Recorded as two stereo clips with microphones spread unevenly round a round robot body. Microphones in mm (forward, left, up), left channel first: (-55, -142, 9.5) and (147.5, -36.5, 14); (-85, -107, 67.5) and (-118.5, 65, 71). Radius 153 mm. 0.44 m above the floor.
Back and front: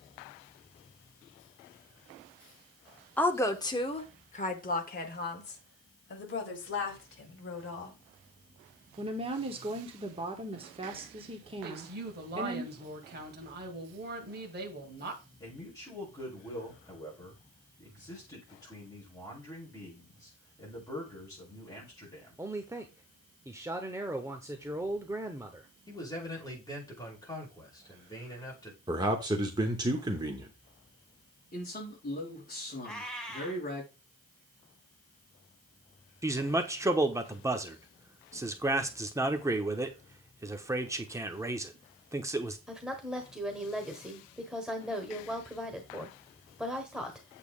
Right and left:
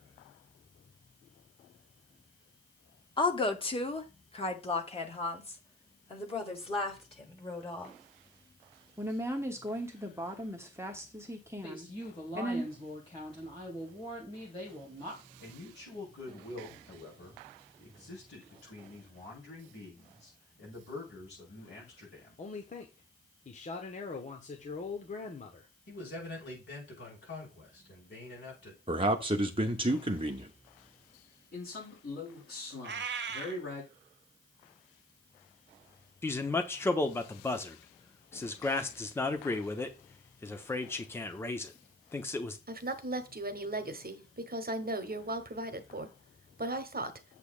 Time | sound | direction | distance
3.2 | a woman speaking | 80° right | 1.2 m
9.0 | a woman speaking | 45° left | 1.2 m
11.6 | a woman speaking | 15° right | 2.5 m
15.4 | a man speaking | 80° right | 7 m
22.4 | a man speaking | 50° right | 1.0 m
25.9 | a man speaking | 80° right | 5.5 m
28.9 | a man speaking | 85° left | 0.8 m
31.5 | a man speaking | 100° right | 5.5 m
32.8 | a cat meowing | 120° left | 0.8 m
36.2 | a man speaking | 30° right | 0.9 m
42.7 | a woman speaking | 115° left | 1.2 m